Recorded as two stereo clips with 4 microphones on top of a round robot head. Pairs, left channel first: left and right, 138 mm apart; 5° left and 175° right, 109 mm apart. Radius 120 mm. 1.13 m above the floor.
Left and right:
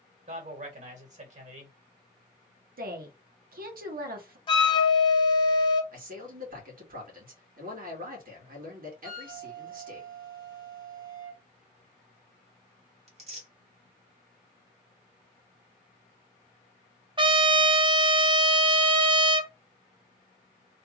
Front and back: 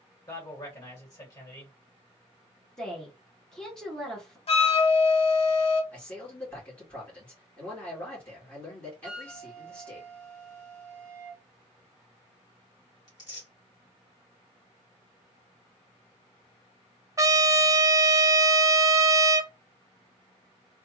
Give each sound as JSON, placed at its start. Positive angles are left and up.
{"t": 0.3, "sound": "a man speaking", "azimuth_deg": -60, "distance_m": 2.0}
{"t": 2.8, "sound": "a woman speaking", "azimuth_deg": -85, "distance_m": 1.2}
{"t": 4.5, "sound": "a flute", "azimuth_deg": 35, "distance_m": 1.4}
{"t": 5.9, "sound": "a man speaking", "azimuth_deg": -75, "distance_m": 1.8}
{"t": 9.0, "sound": "a flute", "azimuth_deg": -110, "distance_m": 1.6}
{"t": 13.1, "sound": "tearing paper", "azimuth_deg": -50, "distance_m": 2.0}
{"t": 17.2, "sound": "a trumpet", "azimuth_deg": -130, "distance_m": 0.5}